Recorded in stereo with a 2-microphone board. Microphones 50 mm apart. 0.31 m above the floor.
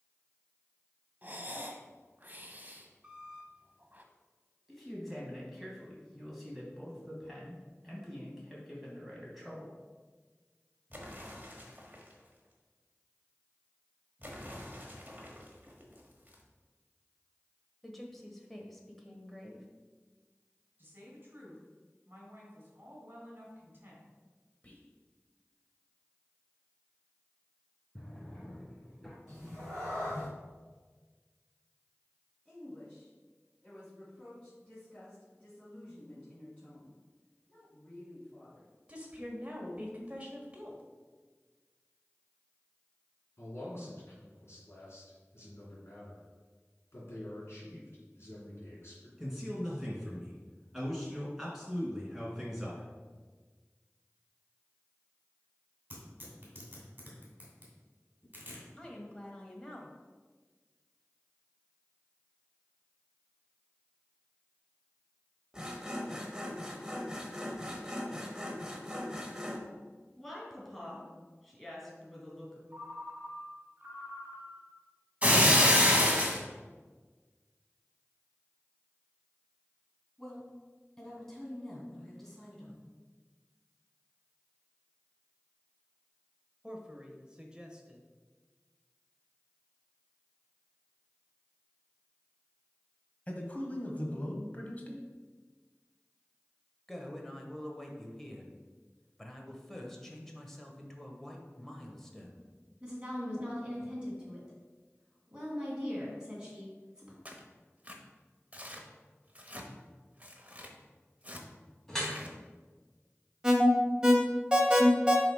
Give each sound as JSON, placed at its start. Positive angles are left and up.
{"t": 1.2, "sound": "breathing", "side_deg": -35, "distance_m": 0.7}
{"t": 3.0, "sound": "a squeak", "side_deg": -15, "distance_m": 1.1}
{"t": 4.7, "sound": "a man speaking", "side_deg": -5, "distance_m": 2.5}
{"t": 10.9, "sound": "an explosion", "side_deg": -35, "distance_m": 1.3}
{"t": 17.8, "sound": "a woman speaking", "side_deg": 0, "distance_m": 1.1}
{"t": 20.8, "sound": "a woman speaking", "side_deg": -40, "distance_m": 3.0}
{"t": 24.6, "sound": "whispering", "side_deg": 30, "distance_m": 1.1}
{"t": 27.9, "sound": "a drawer", "side_deg": 5, "distance_m": 2.5}
{"t": 29.3, "sound": "a cat meowing", "side_deg": -10, "distance_m": 2.0}
{"t": 32.5, "sound": "a woman speaking", "side_deg": 25, "distance_m": 2.5}
{"t": 38.9, "sound": "a woman speaking", "side_deg": -25, "distance_m": 1.3}
{"t": 43.4, "sound": "a man speaking", "side_deg": 60, "distance_m": 3.0}
{"t": 49.2, "sound": "a man speaking", "side_deg": -10, "distance_m": 3.0}
{"t": 55.9, "sound": "tearing paper", "side_deg": -40, "distance_m": 2.5}
{"t": 58.8, "sound": "a woman speaking", "side_deg": 15, "distance_m": 1.3}
{"t": 65.5, "sound": "sawing", "side_deg": -15, "distance_m": 0.9}
{"t": 70.2, "sound": "a woman speaking", "side_deg": 5, "distance_m": 3.0}
{"t": 72.7, "sound": "a ringtone", "side_deg": -40, "distance_m": 1.5}
{"t": 75.2, "sound": "breaking glass", "side_deg": -30, "distance_m": 1.3}
{"t": 80.2, "sound": "a woman speaking", "side_deg": 10, "distance_m": 3.0}
{"t": 86.6, "sound": "a man speaking", "side_deg": -20, "distance_m": 0.9}
{"t": 93.3, "sound": "a man speaking", "side_deg": 30, "distance_m": 1.4}
{"t": 96.9, "sound": "a man speaking", "side_deg": 5, "distance_m": 1.1}
{"t": 102.8, "sound": "a woman speaking", "side_deg": -15, "distance_m": 2.5}
{"t": 107.2, "sound": "tearing paper", "side_deg": -30, "distance_m": 0.8}
{"t": 111.9, "sound": "dripping", "side_deg": 5, "distance_m": 2.5}
{"t": 113.4, "sound": "an alarm", "side_deg": -15, "distance_m": 1.0}